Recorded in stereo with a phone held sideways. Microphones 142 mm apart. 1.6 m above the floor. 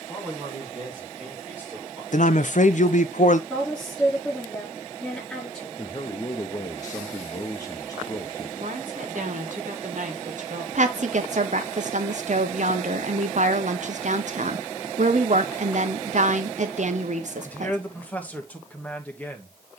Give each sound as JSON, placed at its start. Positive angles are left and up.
{"t": 0.1, "sound": "a man speaking", "side_deg": -5, "distance_m": 5.5}
{"t": 2.1, "sound": "a man speaking", "side_deg": 60, "distance_m": 0.6}
{"t": 3.5, "sound": "a woman speaking", "side_deg": 0, "distance_m": 4.0}
{"t": 5.8, "sound": "a man speaking", "side_deg": 25, "distance_m": 0.8}
{"t": 8.6, "sound": "a woman speaking", "side_deg": -60, "distance_m": 1.8}
{"t": 10.7, "sound": "a woman speaking", "side_deg": -55, "distance_m": 0.9}
{"t": 17.4, "sound": "a man speaking", "side_deg": 10, "distance_m": 1.4}